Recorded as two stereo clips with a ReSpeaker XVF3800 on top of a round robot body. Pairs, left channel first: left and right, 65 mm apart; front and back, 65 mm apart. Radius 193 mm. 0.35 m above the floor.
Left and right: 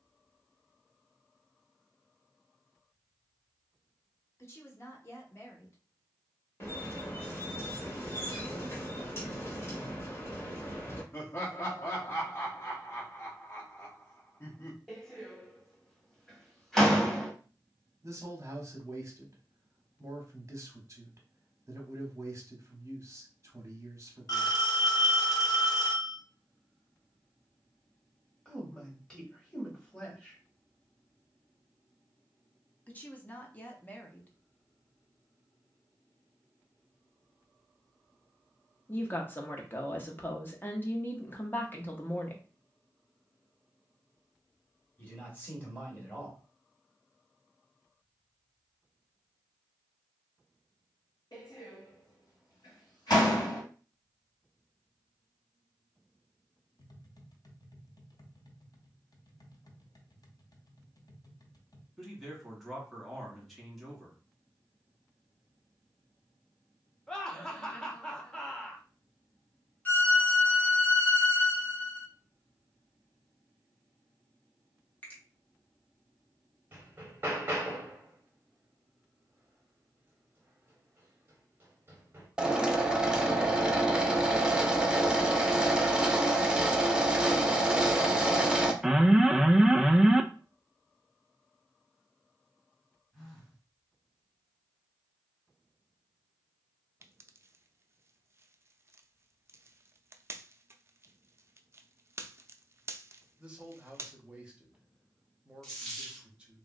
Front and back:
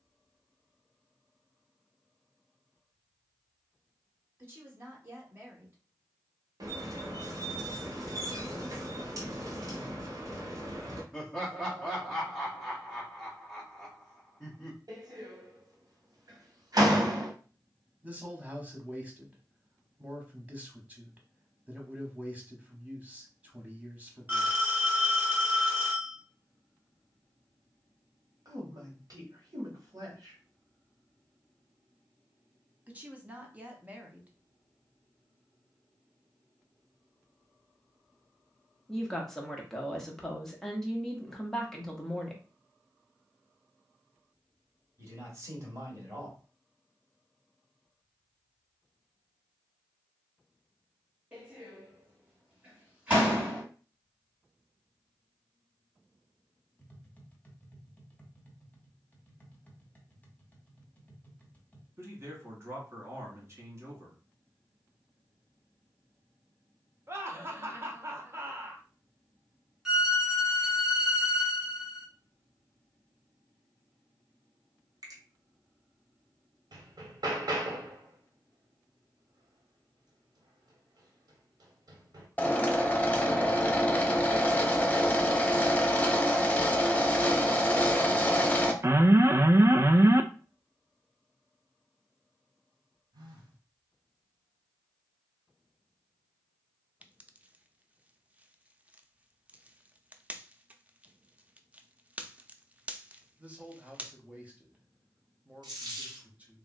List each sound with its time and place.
4.4 s a woman speaking: 130° left, 1.6 m
6.6 s a squeak: 140° left, 0.9 m
11.1 s laughter: 90° left, 1.2 m
14.9 s a door slam: 170° left, 1.2 m
18.0 s a man speaking: 115° right, 1.0 m
24.3 s a phone ringing: 115° left, 1.2 m
28.4 s a woman speaking: 165° left, 1.3 m
32.9 s a woman speaking: 135° left, 0.9 m
38.9 s a woman speaking: 75° left, 0.8 m
45.0 s a man speaking: 145° left, 1.9 m
51.3 s a door slam: 110° left, 1.8 m
56.8 s tapping: 65° left, 0.7 m
62.0 s a man speaking: straight behind, 1.6 m
67.1 s laughter: 160° left, 1.1 m
69.8 s a violin: 110° left, 1.1 m
75.0 s a finger snap: 155° left, 1.2 m
76.7 s hammering: 155° right, 0.6 m
82.4 s a drill: 30° right, 0.8 m
88.8 s an alarm: 170° right, 0.5 m
93.1 s a phone buzzing: straight behind, 0.9 m
97.0 s a pop: 120° right, 0.6 m
103.4 s a man speaking: 145° right, 1.1 m
105.6 s a dropped coin: 170° left, 1.2 m